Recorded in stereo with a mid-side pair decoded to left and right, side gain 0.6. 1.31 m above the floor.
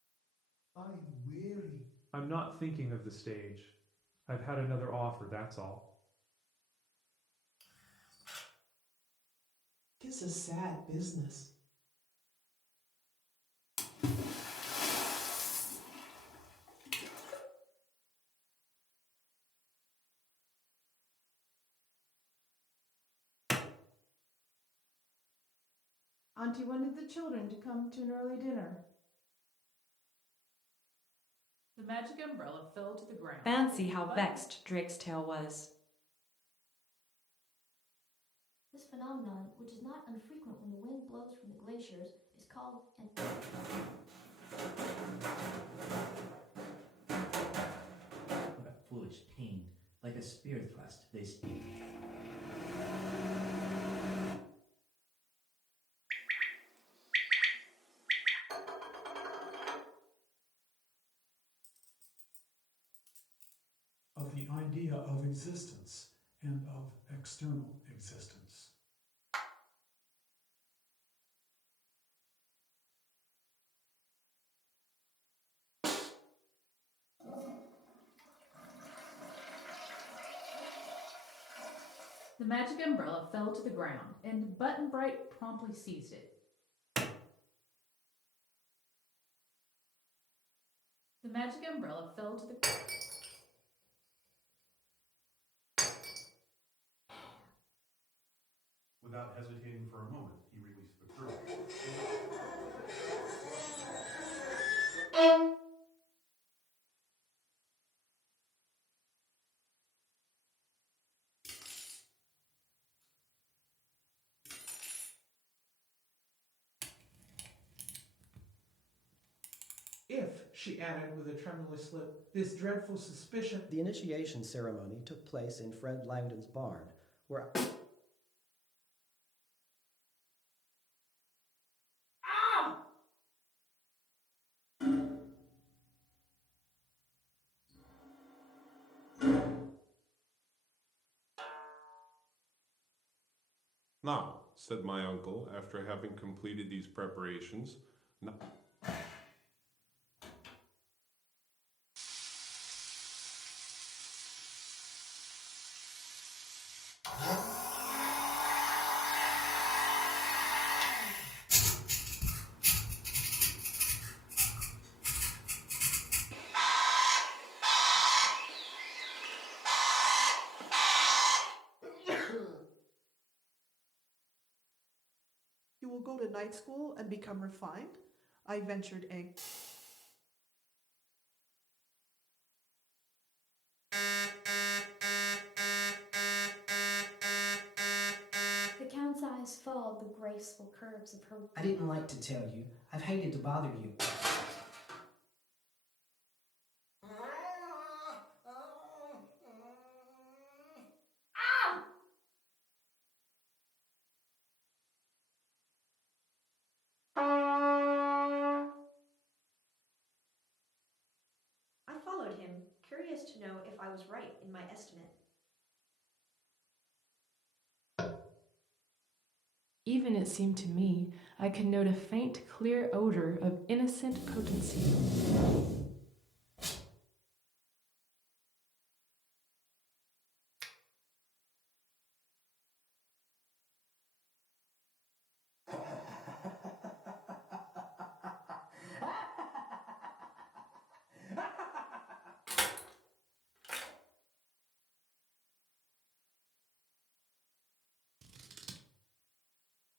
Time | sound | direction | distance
0.8 | a man speaking | 65° left | 0.6 m
2.1 | a man speaking | 10° right | 0.5 m
7.6 | a camera shutter | 5° left | 1.6 m
10.0 | a woman speaking | 55° right | 1.2 m
13.8 | a splash | 55° left | 0.9 m
23.5 | a clap | 15° right | 0.8 m
26.4 | a woman speaking | 20° left | 0.7 m
31.8 | a woman speaking | 60° right | 0.9 m
33.5 | a woman speaking | 15° left | 0.7 m
38.7 | a woman speaking | 15° left | 1.8 m
43.2 | a rattle | 55° right | 0.8 m
48.6 | a man speaking | 40° right | 0.9 m
51.4 | a microwave | 10° left | 0.7 m
56.1 | a bird | 25° right | 0.8 m
58.5 | dishes clattering | 45° right | 1.4 m
61.6 | a clink | 10° left | 1.3 m
64.2 | a man speaking | 10° left | 1.7 m
69.3 | a clap | 40° right | 1.0 m
75.8 | a snare drum | 25° right | 1.1 m
77.2 | a toilet flushing | straight ahead | 1.5 m
82.4 | a woman speaking | 50° left | 0.7 m
87.0 | a clap | 40° right | 0.8 m
91.2 | a woman speaking | 20° right | 1.4 m
92.6 | breaking glass | 40° right | 1.4 m
97.1 | whispering | 15° left | 0.5 m
99.0 | a man speaking | 60° right | 1.3 m
101.1 | a squeak | 45° left | 1.1 m
105.1 | a violin | 25° right | 0.8 m
111.4 | cutlery clinking | 15° left | 1.9 m
116.8 | a camera shutter | 40° right | 0.6 m
120.1 | a woman speaking | 50° right | 0.8 m
123.7 | a man speaking | 5° left | 0.5 m
127.5 | a snare drum | 25° left | 1.2 m
132.2 | a shout | 25° left | 1.3 m
134.8 | hammering | 25° left | 1.6 m
141.4 | a snare drum | 45° right | 1.4 m
144.0 | a man speaking | 30° right | 0.6 m
148.4 | a cupboard door | 55° left | 0.6 m
152.0 | frying | 55° right | 0.7 m
157.0 | a blender | 60° left | 1.1 m
161.5 | writing | 5° left | 1.4 m
166.3 | a bird | 35° right | 1.0 m
171.8 | a sneeze | 10° left | 1.2 m
175.8 | a woman speaking | 25° right | 0.5 m
179.4 | frying | 45° right | 1.4 m
183.9 | an alarm clock | 55° right | 1.7 m
188.8 | a woman speaking | 15° left | 1.1 m
191.6 | a man speaking | 10° left | 1.8 m
194.0 | crushing | 10° right | 1.3 m
197.0 | crying | 20° left | 1.2 m
201.3 | a shout | 15° left | 1.7 m
207.2 | a trumpet | 15° right | 0.7 m
211.9 | a woman speaking | 25° right | 1.2 m
218.0 | tapping | 20° left | 0.8 m
219.9 | a woman speaking | 35° right | 0.5 m
224.1 | tape being pulled | straight ahead | 1.5 m
230.6 | a finger snap | 50° right | 0.6 m
235.7 | laughter | 15° right | 0.7 m
242.5 | crushing | 15° right | 1.3 m
248.2 | scissors | 50° right | 0.6 m